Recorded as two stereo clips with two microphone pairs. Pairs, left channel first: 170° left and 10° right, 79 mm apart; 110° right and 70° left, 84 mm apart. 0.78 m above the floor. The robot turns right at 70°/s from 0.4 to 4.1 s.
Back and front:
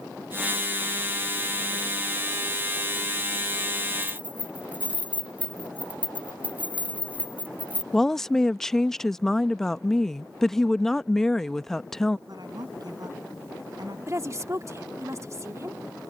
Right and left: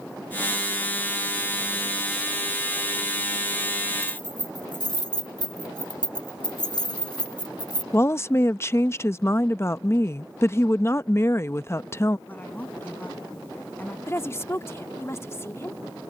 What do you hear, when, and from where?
4.0 s keys jangling: 85° right; by 7.8 s 80° right
7.9 s a woman speaking: 110° right
12.3 s a woman speaking: 40° right
14.1 s a woman speaking: 55° right